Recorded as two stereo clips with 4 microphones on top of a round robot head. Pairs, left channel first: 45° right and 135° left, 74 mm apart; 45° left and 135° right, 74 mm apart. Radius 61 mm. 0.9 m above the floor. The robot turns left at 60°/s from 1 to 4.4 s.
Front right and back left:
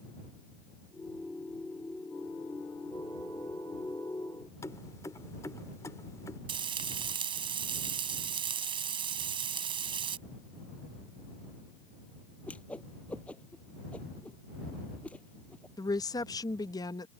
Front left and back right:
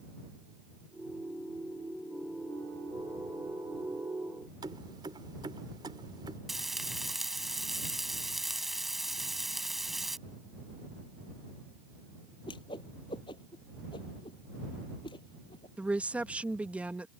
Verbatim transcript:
The reception began at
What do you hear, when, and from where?
4.6 s keys jangling: 100° right
6.5 s frying: 140° left
12.5 s a whoosh: 25° left
15.8 s a woman speaking: 65° right